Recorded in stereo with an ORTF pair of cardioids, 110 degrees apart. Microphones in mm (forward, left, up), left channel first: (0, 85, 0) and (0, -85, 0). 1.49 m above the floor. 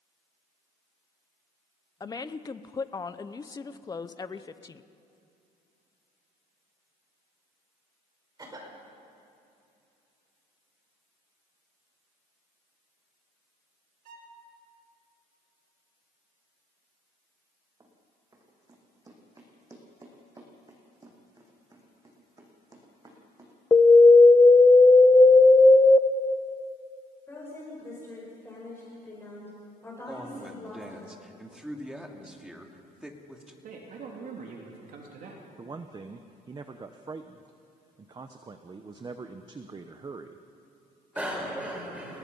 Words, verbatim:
A man who can put on a new suit of clothes every fifteen. On went the dance, and through the atmosphere, thick with... Hey, I don't remember you if it comes to that. For one thing, he never got frightened, and consequently was never in too great a hurry.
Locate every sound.
2.0 s a woman speaking: 25° left, 0.9 m
8.4 s a cough: 20° right, 6 m
14.1 s a violin: 65° right, 3.5 m
17.8 s running footsteps: 20° right, 4.5 m
23.7 s an alarm: 20° left, 1.1 m
27.3 s a woman speaking: 15° left, 5.5 m
30.1 s a woman speaking: 5° right, 2.5 m
33.6 s a man speaking: 55° right, 3 m
35.6 s a man speaking: 25° right, 0.9 m
41.2 s a bicycle bell: 10° right, 4 m